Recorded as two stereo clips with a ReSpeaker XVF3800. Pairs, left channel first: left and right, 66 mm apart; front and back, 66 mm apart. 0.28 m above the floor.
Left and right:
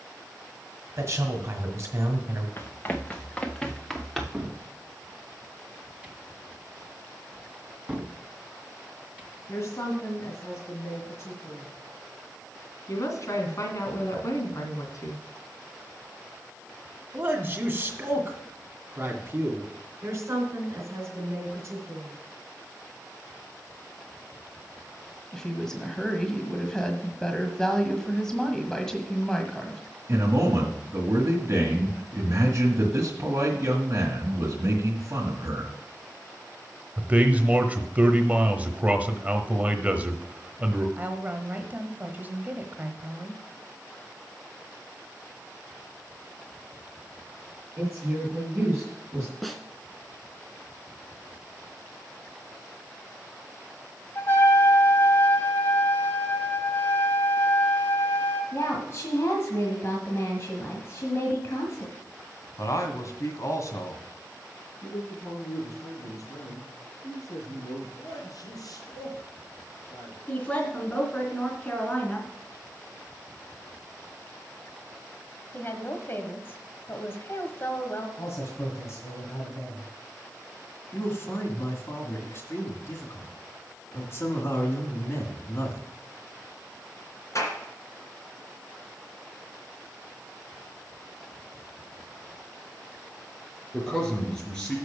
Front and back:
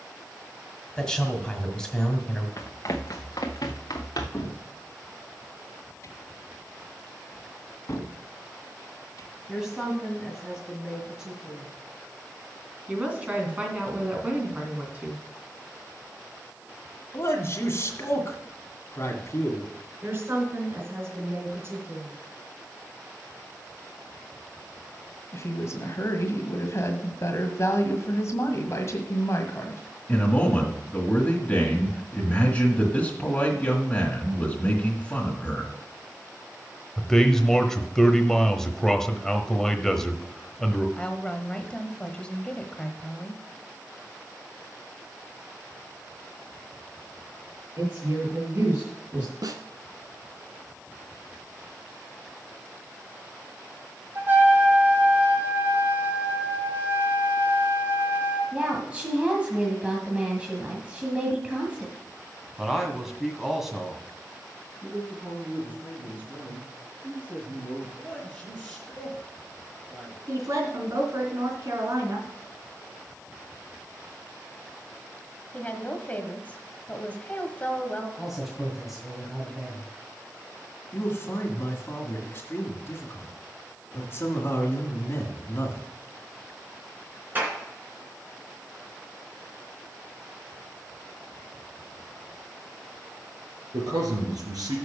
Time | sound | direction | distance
1.0 | a man speaking | 75° right | 2 m
2.6 | running footsteps | 40° left | 1.3 m
4.3 | a cupboard door | 20° right | 1.8 m
9.5 | a woman speaking | 100° left | 1.9 m
12.9 | a woman speaking | 115° left | 2.5 m
17.1 | a man speaking | 40° right | 1.8 m
20.0 | a woman speaking | 135° right | 3.5 m
25.3 | a woman speaking | 10° left | 1.5 m
30.1 | a man speaking | 60° right | 1.7 m
37.0 | a man speaking | 70° right | 0.9 m
41.0 | a woman speaking | 60° right | 1.0 m
47.8 | a woman speaking | 150° right | 3 m
49.4 | a snare drum | straight behind | 1.1 m
54.1 | a trumpet | 135° left | 1.6 m
58.5 | a woman speaking | 115° left | 1.7 m
62.6 | a man speaking | 100° left | 1.9 m
64.8 | a man speaking | 120° left | 4 m
68.0 | a man speaking | 90° left | 4 m
70.3 | a woman speaking | 160° left | 3 m
75.5 | a woman speaking | 55° left | 1.4 m
78.2 | a man speaking | 95° left | 2.0 m
80.9 | a man speaking | 55° left | 2 m
87.3 | a clap | 125° left | 3 m
93.7 | a man speaking | 170° left | 3.5 m